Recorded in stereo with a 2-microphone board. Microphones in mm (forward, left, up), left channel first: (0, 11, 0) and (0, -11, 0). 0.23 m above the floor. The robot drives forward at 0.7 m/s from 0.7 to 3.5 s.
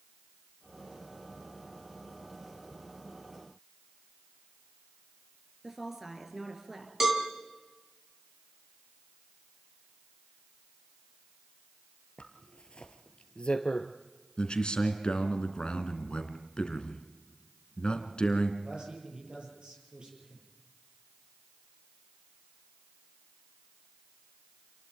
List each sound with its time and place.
5.6 s a woman speaking: 15° right (ahead or behind), 3 m
7.0 s a cowbell: 15° right (ahead or behind), 2 m
12.2 s a zipper: 50° left (ahead or behind), 1.3 m
14.4 s a man speaking: 45° left (ahead or behind), 2.5 m
18.6 s a man speaking: 45° right (ahead or behind), 7 m